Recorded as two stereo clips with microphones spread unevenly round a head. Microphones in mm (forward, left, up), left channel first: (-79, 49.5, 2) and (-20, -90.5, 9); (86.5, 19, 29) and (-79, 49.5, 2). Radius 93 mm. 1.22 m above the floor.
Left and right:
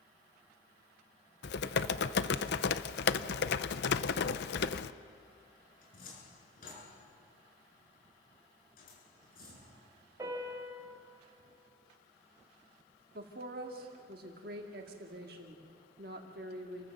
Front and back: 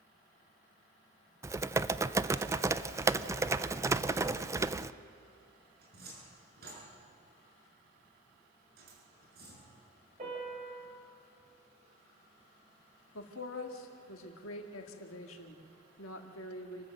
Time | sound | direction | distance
1.4 | typing on a keyboard | 100° left | 0.6 m
5.8 | a cupboard door | 140° left | 7 m
10.2 | a piano | 135° right | 5 m
13.2 | a woman speaking | 20° right | 2 m